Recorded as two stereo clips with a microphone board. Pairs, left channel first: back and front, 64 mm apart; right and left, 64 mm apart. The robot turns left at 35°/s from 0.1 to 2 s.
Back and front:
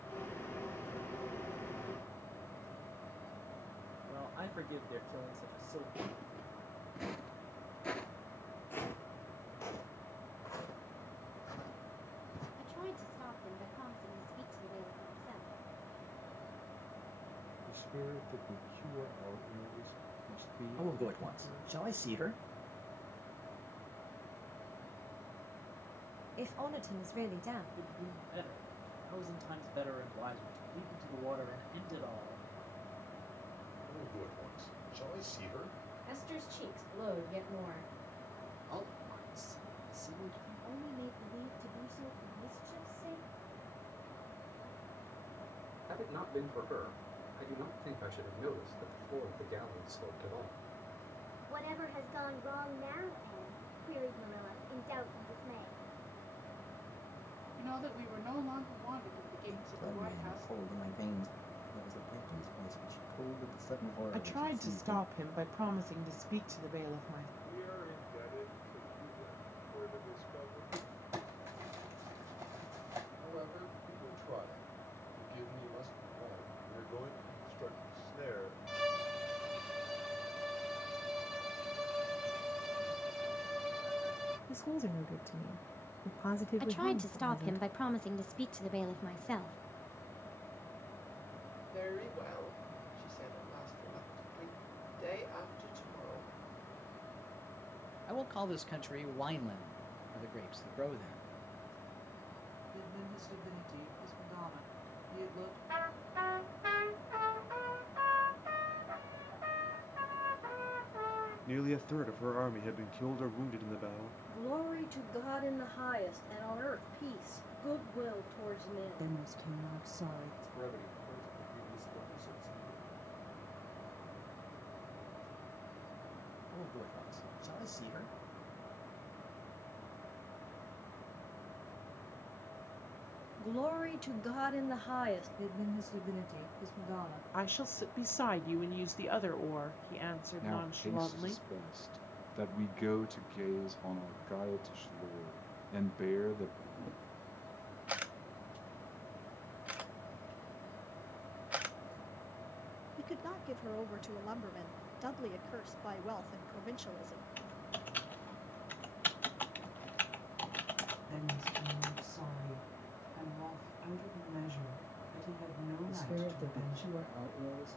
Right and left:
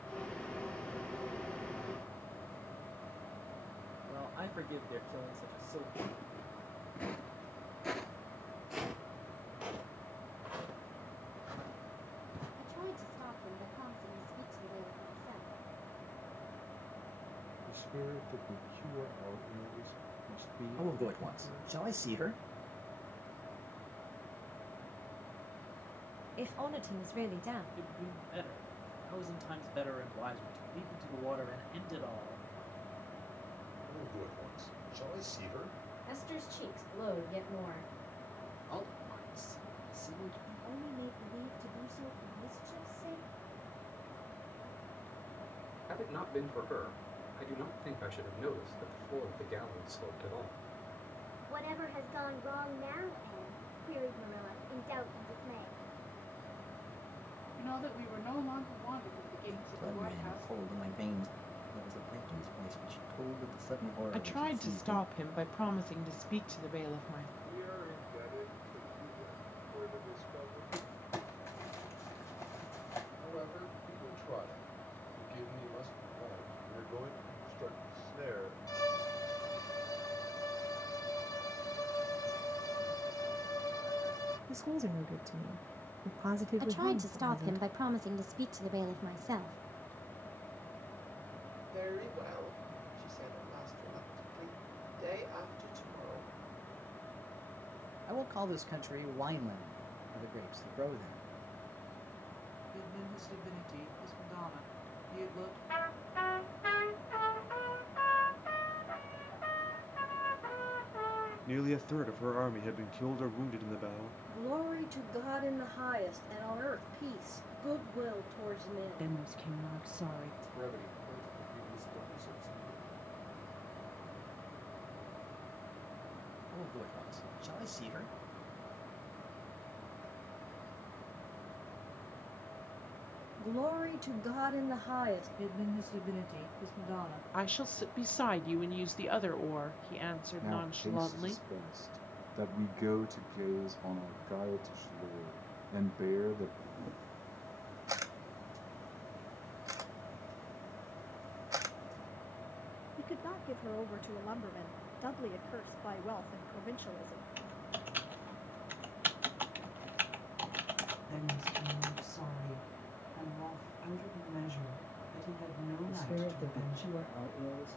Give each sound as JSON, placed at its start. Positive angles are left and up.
{"t": 4.1, "sound": "a man speaking", "azimuth_deg": 45, "distance_m": 1.4}
{"t": 6.0, "sound": "footsteps", "azimuth_deg": -50, "distance_m": 1.3}
{"t": 12.6, "sound": "a woman speaking", "azimuth_deg": 85, "distance_m": 2.0}
{"t": 17.7, "sound": "a man speaking", "azimuth_deg": 45, "distance_m": 1.0}
{"t": 20.8, "sound": "a man speaking", "azimuth_deg": 50, "distance_m": 1.2}
{"t": 26.4, "sound": "a woman speaking", "azimuth_deg": 40, "distance_m": 1.2}
{"t": 27.8, "sound": "a man speaking", "azimuth_deg": 10, "distance_m": 2.0}
{"t": 33.9, "sound": "a man speaking", "azimuth_deg": 115, "distance_m": 3.5}
{"t": 36.1, "sound": "a woman speaking", "azimuth_deg": -40, "distance_m": 3.0}
{"t": 38.7, "sound": "a man speaking", "azimuth_deg": -20, "distance_m": 3.0}
{"t": 40.5, "sound": "a woman speaking", "azimuth_deg": 50, "distance_m": 1.5}
{"t": 45.9, "sound": "a man speaking", "azimuth_deg": -5, "distance_m": 3.0}
{"t": 51.5, "sound": "a woman speaking", "azimuth_deg": 45, "distance_m": 1.9}
{"t": 57.6, "sound": "a woman speaking", "azimuth_deg": -30, "distance_m": 2.5}
{"t": 59.5, "sound": "a man speaking", "azimuth_deg": 170, "distance_m": 1.4}
{"t": 64.1, "sound": "a woman speaking", "azimuth_deg": -20, "distance_m": 1.1}
{"t": 67.4, "sound": "a man speaking", "azimuth_deg": 130, "distance_m": 3.0}
{"t": 70.7, "sound": "crumpling", "azimuth_deg": -40, "distance_m": 4.0}
{"t": 73.2, "sound": "a man speaking", "azimuth_deg": -20, "distance_m": 4.5}
{"t": 76.7, "sound": "a man speaking", "azimuth_deg": 130, "distance_m": 3.5}
{"t": 78.7, "sound": "a violin", "azimuth_deg": -85, "distance_m": 0.7}
{"t": 84.5, "sound": "a woman speaking", "azimuth_deg": 125, "distance_m": 1.0}
{"t": 86.6, "sound": "a woman speaking", "azimuth_deg": 105, "distance_m": 1.0}
{"t": 91.7, "sound": "a woman speaking", "azimuth_deg": 115, "distance_m": 3.5}
{"t": 98.1, "sound": "a man speaking", "azimuth_deg": 95, "distance_m": 0.9}
{"t": 102.7, "sound": "a woman speaking", "azimuth_deg": 5, "distance_m": 3.0}
{"t": 105.7, "sound": "a trumpet", "azimuth_deg": -30, "distance_m": 3.5}
{"t": 111.5, "sound": "a man speaking", "azimuth_deg": -150, "distance_m": 0.6}
{"t": 114.3, "sound": "a woman speaking", "azimuth_deg": 125, "distance_m": 2.5}
{"t": 119.0, "sound": "a woman speaking", "azimuth_deg": 20, "distance_m": 0.7}
{"t": 120.4, "sound": "a man speaking", "azimuth_deg": 135, "distance_m": 2.5}
{"t": 126.5, "sound": "a man speaking", "azimuth_deg": 175, "distance_m": 1.3}
{"t": 133.4, "sound": "a woman speaking", "azimuth_deg": 100, "distance_m": 1.1}
{"t": 135.4, "sound": "a woman speaking", "azimuth_deg": 30, "distance_m": 1.5}
{"t": 137.3, "sound": "a woman speaking", "azimuth_deg": -150, "distance_m": 0.6}
{"t": 140.4, "sound": "a man speaking", "azimuth_deg": 100, "distance_m": 1.0}
{"t": 146.6, "sound": "a camera shutter", "azimuth_deg": 65, "distance_m": 0.7}
{"t": 153.0, "sound": "a woman speaking", "azimuth_deg": -80, "distance_m": 0.5}
{"t": 157.4, "sound": "typing on a keyboard", "azimuth_deg": 135, "distance_m": 0.6}
{"t": 161.1, "sound": "a woman speaking", "azimuth_deg": -45, "distance_m": 4.0}
{"t": 165.9, "sound": "a man speaking", "azimuth_deg": -30, "distance_m": 1.3}